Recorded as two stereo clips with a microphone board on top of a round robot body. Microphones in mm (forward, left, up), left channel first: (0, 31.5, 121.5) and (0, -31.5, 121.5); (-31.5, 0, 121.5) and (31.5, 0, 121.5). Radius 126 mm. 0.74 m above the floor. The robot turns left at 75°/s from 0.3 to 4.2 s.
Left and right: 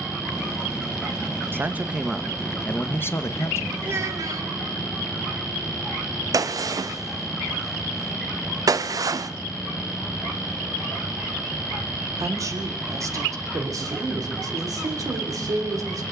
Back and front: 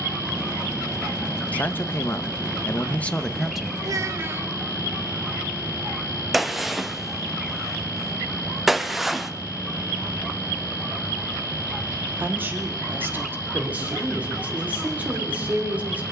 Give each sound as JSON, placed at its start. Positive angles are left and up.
{"t": 1.5, "sound": "a man speaking", "azimuth_deg": -125, "distance_m": 1.1}
{"t": 3.8, "sound": "a child speaking", "azimuth_deg": -25, "distance_m": 1.3}
{"t": 6.3, "sound": "a gunshot", "azimuth_deg": -85, "distance_m": 0.8}
{"t": 12.2, "sound": "a woman speaking", "azimuth_deg": -60, "distance_m": 1.9}
{"t": 13.5, "sound": "a man speaking", "azimuth_deg": -65, "distance_m": 3.0}